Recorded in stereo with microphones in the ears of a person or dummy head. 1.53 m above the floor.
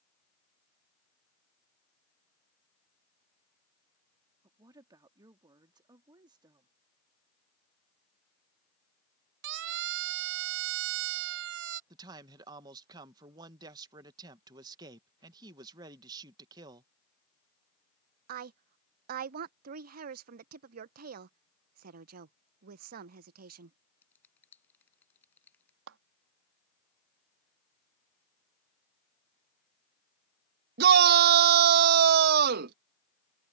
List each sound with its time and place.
4.4 s a woman speaking: 15° right (ahead or behind)
9.4 s a siren: 65° right (ahead or behind); by 11.8 s 80° right
11.9 s a man speaking: 30° right (ahead or behind)
18.3 s a woman speaking: 50° right (ahead or behind)
24.0 s a finger snap: 5° left (ahead or behind)
25.9 s a clap: 70° right (ahead or behind)
30.8 s a shout: 65° right (ahead or behind)